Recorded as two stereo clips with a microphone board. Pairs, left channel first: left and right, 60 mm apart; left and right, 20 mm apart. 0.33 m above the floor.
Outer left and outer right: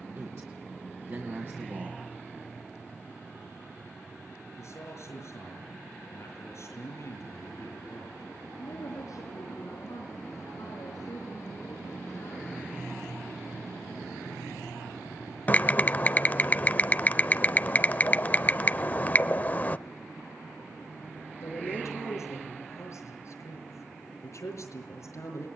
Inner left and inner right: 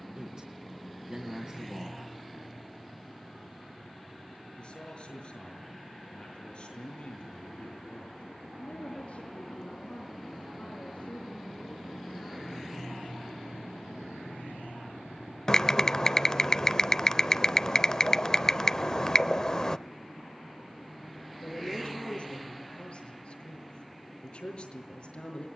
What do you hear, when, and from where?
0.1 s a man speaking: 45° right (ahead or behind), 2.5 m
4.6 s a man speaking: 55° left (ahead or behind), 6.5 m
8.6 s a woman speaking: 75° left (ahead or behind), 5 m
15.5 s typing on a keyboard: 30° left (ahead or behind), 0.5 m
21.4 s a woman speaking: 55° left (ahead or behind), 6.5 m